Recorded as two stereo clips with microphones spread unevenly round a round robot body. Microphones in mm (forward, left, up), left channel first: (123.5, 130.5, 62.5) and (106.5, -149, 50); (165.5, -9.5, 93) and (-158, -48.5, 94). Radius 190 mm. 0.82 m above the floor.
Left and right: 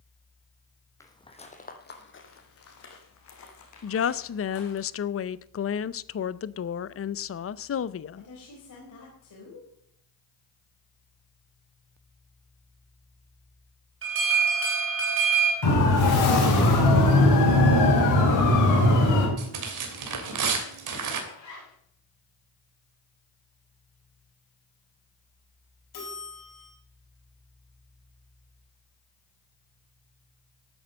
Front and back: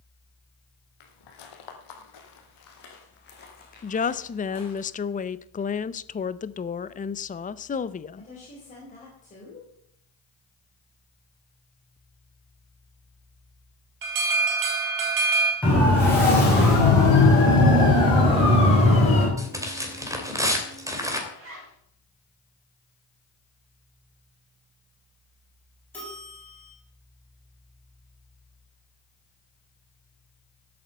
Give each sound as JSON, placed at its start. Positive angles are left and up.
{"t": 1.0, "sound": "footsteps", "azimuth_deg": 10, "distance_m": 2.5}
{"t": 3.8, "sound": "a woman speaking", "azimuth_deg": 65, "distance_m": 0.7}
{"t": 8.2, "sound": "a woman speaking", "azimuth_deg": 75, "distance_m": 4.0}
{"t": 14.0, "sound": "an alarm", "azimuth_deg": -150, "distance_m": 3.5}
{"t": 15.6, "sound": "a siren", "azimuth_deg": 95, "distance_m": 7.0}
{"t": 19.4, "sound": "tearing paper", "azimuth_deg": -90, "distance_m": 3.0}
{"t": 21.3, "sound": "a zipper", "azimuth_deg": 130, "distance_m": 5.0}
{"t": 25.9, "sound": "a bell", "azimuth_deg": 90, "distance_m": 8.0}